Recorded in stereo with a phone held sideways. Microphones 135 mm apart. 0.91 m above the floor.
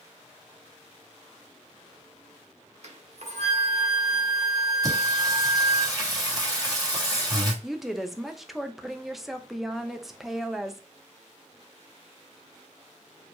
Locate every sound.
2.8 s a flute: 60° right (ahead or behind), 0.9 m
4.8 s singing: 25° right (ahead or behind), 1.8 m
7.6 s a woman speaking: centre (ahead or behind), 0.6 m